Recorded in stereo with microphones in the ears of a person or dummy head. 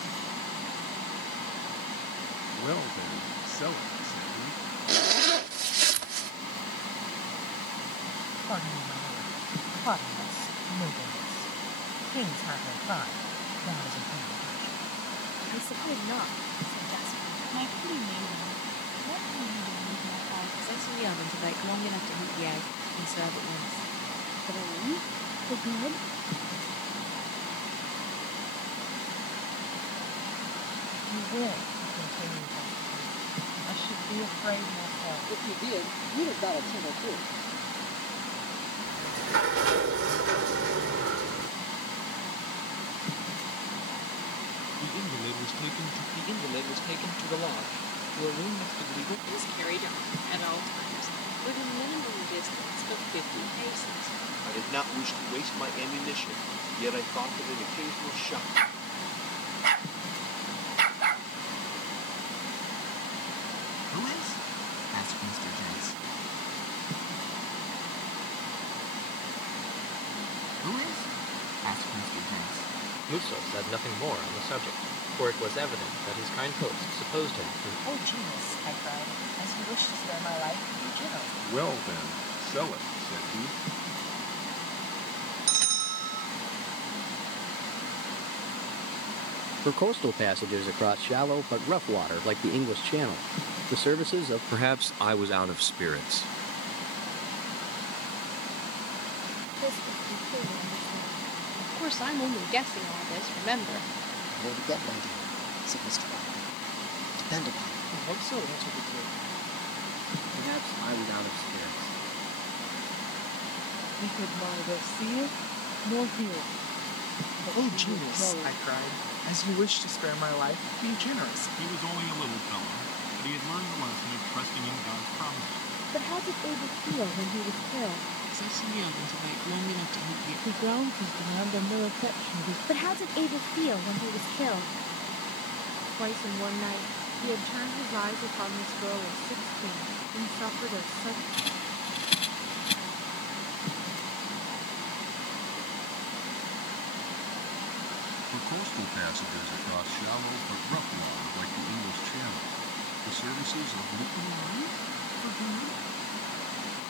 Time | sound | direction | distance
2.5 | a man speaking | 65° left (ahead or behind) | ?
4.9 | a zipper | 55° right (ahead or behind) | ?
8.5 | a woman speaking | 10° left (ahead or behind) | ?
15.5 | a woman speaking | 50° left (ahead or behind) | ?
17.5 | a woman speaking | 45° right (ahead or behind) | ?
20.6 | a woman speaking | 50° left (ahead or behind) | ?
24.5 | a woman speaking | 5° right (ahead or behind) | ?
30.9 | a woman speaking | 15° left (ahead or behind) | ?
35.3 | a woman speaking | 25° left (ahead or behind) | ?
38.9 | a sliding door | 80° right | ?
44.8 | a man speaking | 25° left (ahead or behind) | ?
46.1 | a man speaking | 35° left (ahead or behind) | ?
49.3 | a woman speaking | 65° left (ahead or behind) | ?
54.5 | a man speaking | centre (ahead or behind) | ?
58.5 | a dog barking | 70° right (ahead or behind) | ?
63.9 | a man speaking | 85° left | ?
70.6 | a man speaking | 30° right (ahead or behind) | ?
73.1 | a man speaking | centre (ahead or behind) | ?
77.8 | a man speaking | 10° left (ahead or behind) | ?
81.4 | a man speaking | centre (ahead or behind) | ?
85.5 | a bell | 55° right (ahead or behind) | ?
89.7 | a man speaking | 30° right (ahead or behind) | ?
94.5 | a man speaking | 65° right (ahead or behind) | ?
99.6 | a woman speaking | 50° right (ahead or behind) | ?
101.6 | a woman speaking | centre (ahead or behind) | ?
104.3 | a man speaking | 20° left (ahead or behind) | ?
107.9 | a man speaking | 30° left (ahead or behind) | ?
110.4 | a man speaking | 85° right | ?
114.0 | a woman speaking | 30° left (ahead or behind) | ?
117.5 | a man speaking | 75° left (ahead or behind) | ?
121.6 | a man speaking | 10° left (ahead or behind) | ?
125.9 | a woman speaking | 10° left (ahead or behind) | ?
128.3 | a woman speaking | 55° right (ahead or behind) | ?
130.4 | a woman speaking | 60° right (ahead or behind) | ?
132.7 | a woman speaking | 40° left (ahead or behind) | ?
136.0 | a woman speaking | 25° right (ahead or behind) | ?
141.3 | a bird | 30° left (ahead or behind) | ?
148.3 | a man speaking | 85° right | ?
154.2 | a woman speaking | 55° left (ahead or behind) | ?